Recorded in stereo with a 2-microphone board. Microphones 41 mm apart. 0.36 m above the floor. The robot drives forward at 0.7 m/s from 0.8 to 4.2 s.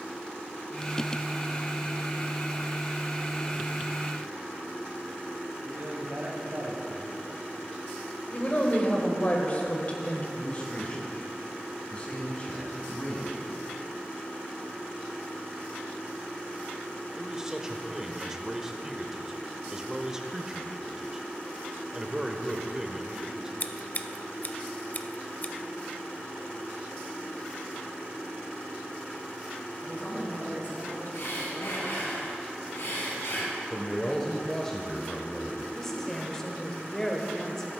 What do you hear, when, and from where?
5.6 s a man speaking: 45° right (ahead or behind), 2 m
8.3 s a woman speaking: 35° left (ahead or behind), 1.8 m
10.3 s a man speaking: 30° left (ahead or behind), 3 m
17.2 s a man speaking: 15° right (ahead or behind), 0.9 m
23.6 s scissors: 40° left (ahead or behind), 0.5 m
29.8 s a woman speaking: 50° left (ahead or behind), 3.5 m
31.1 s breathing: 70° left (ahead or behind), 3.5 m
33.7 s a man speaking: 15° left (ahead or behind), 1.1 m
35.7 s a woman speaking: 15° left (ahead or behind), 1.3 m